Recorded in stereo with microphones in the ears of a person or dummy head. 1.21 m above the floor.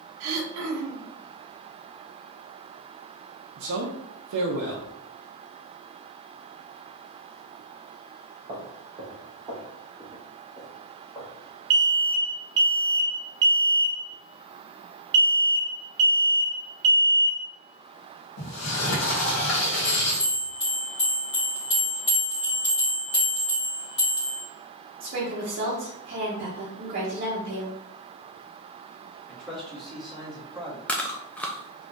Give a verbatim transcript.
So, farewell. Sprinkle with salt, cayenne pepper, and grated lemon peel. I trust you see signs of progress.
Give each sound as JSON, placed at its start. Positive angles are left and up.
{"t": 0.2, "sound": "throat clearing", "side_deg": -70, "distance_m": 0.9}
{"t": 3.6, "sound": "a man speaking", "side_deg": -65, "distance_m": 0.6}
{"t": 8.5, "sound": "footsteps", "side_deg": -30, "distance_m": 1.6}
{"t": 11.7, "sound": "an alarm", "side_deg": -55, "distance_m": 0.5}
{"t": 18.4, "sound": "a sliding door", "side_deg": 75, "distance_m": 1.5}
{"t": 19.8, "sound": "a bell", "side_deg": 25, "distance_m": 1.6}
{"t": 25.0, "sound": "a woman speaking", "side_deg": -40, "distance_m": 0.9}
{"t": 29.3, "sound": "a man speaking", "side_deg": 0, "distance_m": 1.4}
{"t": 30.9, "sound": "chewing", "side_deg": 5, "distance_m": 0.5}